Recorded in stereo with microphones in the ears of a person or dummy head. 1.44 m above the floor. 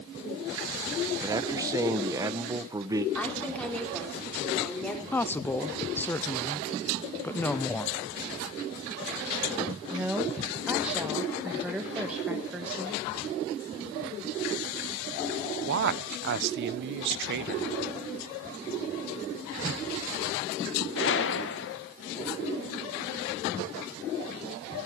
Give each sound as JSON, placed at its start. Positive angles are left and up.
{"t": 1.2, "sound": "a man speaking", "side_deg": -15, "distance_m": 0.8}
{"t": 3.1, "sound": "a woman speaking", "side_deg": 5, "distance_m": 4.0}
{"t": 5.1, "sound": "a woman speaking", "side_deg": 15, "distance_m": 0.5}
{"t": 9.9, "sound": "a woman speaking", "side_deg": -10, "distance_m": 1.5}
{"t": 15.7, "sound": "a woman speaking", "side_deg": -60, "distance_m": 0.6}
{"t": 21.0, "sound": "a gunshot", "side_deg": 65, "distance_m": 0.8}